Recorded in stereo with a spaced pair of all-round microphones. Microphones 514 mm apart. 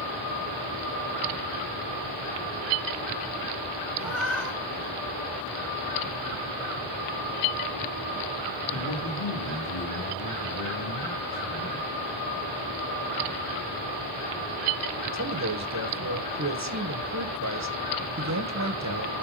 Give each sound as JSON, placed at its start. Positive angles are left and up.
{"t": 4.0, "sound": "a cat meowing", "side_deg": 25, "distance_m": 3.5}
{"t": 8.7, "sound": "a man speaking", "side_deg": 50, "distance_m": 2.5}
{"t": 15.1, "sound": "a man speaking", "side_deg": -30, "distance_m": 1.7}